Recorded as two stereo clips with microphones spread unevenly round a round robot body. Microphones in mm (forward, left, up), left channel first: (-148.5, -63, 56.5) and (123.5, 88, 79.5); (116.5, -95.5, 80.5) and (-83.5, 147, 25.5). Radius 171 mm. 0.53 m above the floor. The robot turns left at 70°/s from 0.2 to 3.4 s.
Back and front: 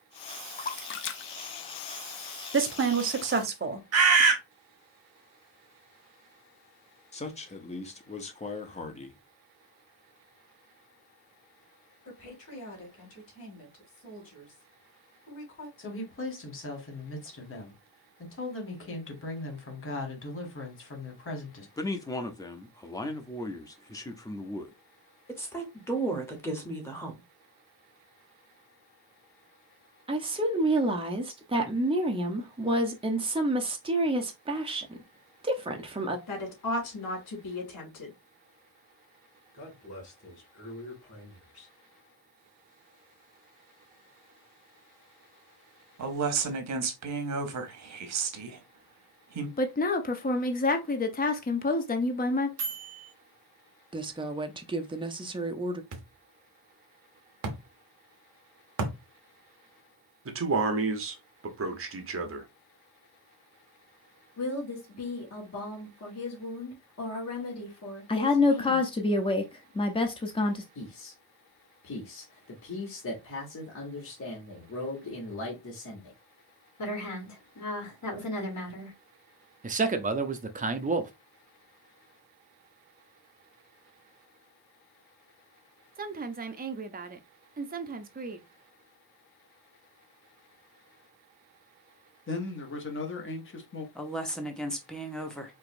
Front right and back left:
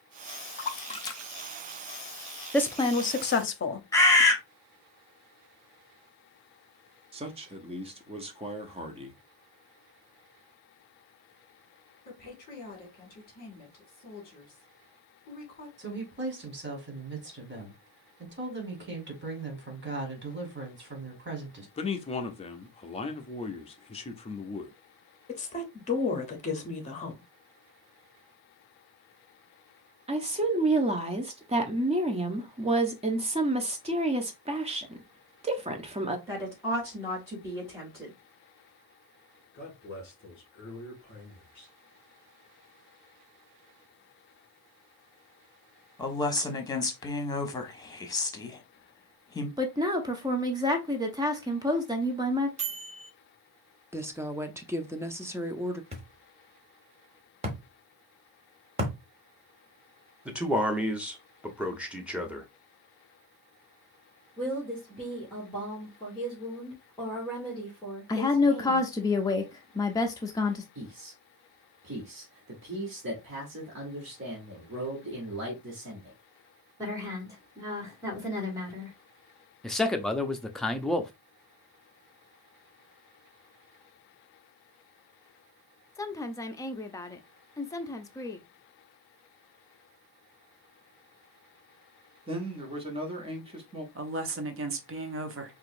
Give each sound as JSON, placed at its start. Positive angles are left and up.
{"t": 0.6, "sound": "a splash", "azimuth_deg": -100, "distance_m": 0.6}
{"t": 2.5, "sound": "a woman speaking", "azimuth_deg": 50, "distance_m": 0.8}
{"t": 3.9, "sound": "a bird", "azimuth_deg": 35, "distance_m": 1.4}
{"t": 7.1, "sound": "a man speaking", "azimuth_deg": 165, "distance_m": 0.9}
{"t": 12.1, "sound": "a woman speaking", "azimuth_deg": -115, "distance_m": 2.5}
{"t": 15.8, "sound": "a woman speaking", "azimuth_deg": 170, "distance_m": 1.9}
{"t": 21.8, "sound": "a man speaking", "azimuth_deg": -115, "distance_m": 0.7}
{"t": 25.3, "sound": "a woman speaking", "azimuth_deg": -100, "distance_m": 1.2}
{"t": 30.1, "sound": "a woman speaking", "azimuth_deg": 95, "distance_m": 0.8}
{"t": 36.3, "sound": "a woman speaking", "azimuth_deg": -155, "distance_m": 3.0}
{"t": 39.5, "sound": "a man speaking", "azimuth_deg": -110, "distance_m": 2.5}
{"t": 46.0, "sound": "a woman speaking", "azimuth_deg": 35, "distance_m": 1.2}
{"t": 49.6, "sound": "a woman speaking", "azimuth_deg": 180, "distance_m": 0.8}
{"t": 52.6, "sound": "a microwave", "azimuth_deg": 70, "distance_m": 1.1}
{"t": 53.9, "sound": "a woman speaking", "azimuth_deg": 90, "distance_m": 0.6}
{"t": 55.9, "sound": "a thud", "azimuth_deg": 60, "distance_m": 1.1}
{"t": 60.2, "sound": "a man speaking", "azimuth_deg": 55, "distance_m": 1.1}
{"t": 64.4, "sound": "a woman speaking", "azimuth_deg": -145, "distance_m": 1.9}
{"t": 68.1, "sound": "a woman speaking", "azimuth_deg": -135, "distance_m": 0.7}
{"t": 70.8, "sound": "a man speaking", "azimuth_deg": 170, "distance_m": 1.4}
{"t": 76.8, "sound": "a woman speaking", "azimuth_deg": -160, "distance_m": 2.0}
{"t": 79.6, "sound": "a man speaking", "azimuth_deg": 60, "distance_m": 0.6}
{"t": 86.0, "sound": "a woman speaking", "azimuth_deg": 40, "distance_m": 0.6}
{"t": 92.3, "sound": "a man speaking", "azimuth_deg": -175, "distance_m": 1.3}
{"t": 94.0, "sound": "a woman speaking", "azimuth_deg": 125, "distance_m": 1.0}